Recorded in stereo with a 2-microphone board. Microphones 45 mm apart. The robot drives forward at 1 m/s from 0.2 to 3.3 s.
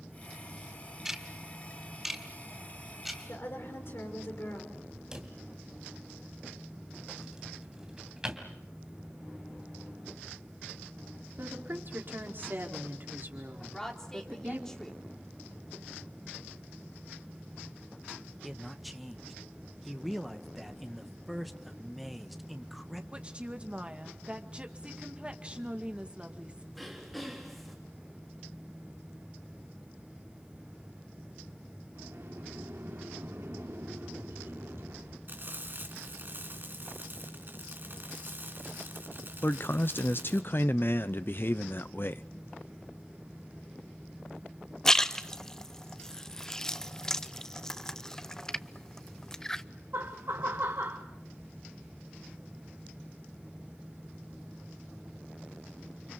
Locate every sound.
1.1 s ticking: 10° right (ahead or behind), 1.4 m; by 3.2 s 5° right (ahead or behind), 3 m
3.3 s a woman speaking: 60° left (ahead or behind), 6 m
5.1 s a drawer: 15° right (ahead or behind), 2.5 m
11.4 s a woman speaking: 50° right (ahead or behind), 4.5 m
13.6 s a woman speaking: 10° left (ahead or behind), 3.5 m
18.4 s a man speaking: centre (ahead or behind), 1.6 m
23.1 s a woman speaking: 25° right (ahead or behind), 2.0 m
26.8 s throat clearing: centre (ahead or behind), 3.5 m
31.9 s a sliding door: 70° right (ahead or behind), 2.5 m
35.3 s frying: 50° right (ahead or behind), 3 m
39.4 s a man speaking: 55° left (ahead or behind), 0.6 m
44.9 s a splash: 10° left (ahead or behind), 0.6 m
49.9 s laughter: 65° right (ahead or behind), 1.3 m